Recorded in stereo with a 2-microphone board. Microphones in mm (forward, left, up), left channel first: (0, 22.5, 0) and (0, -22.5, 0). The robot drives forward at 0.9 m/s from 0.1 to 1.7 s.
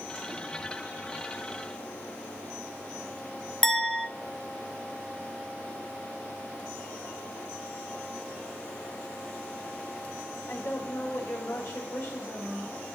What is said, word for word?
I don't know what your Lordship wishes of me.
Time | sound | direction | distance
3.6 | a clink | 10° left (ahead or behind) | 0.6 m
10.5 | a woman speaking | 65° left (ahead or behind) | 5.5 m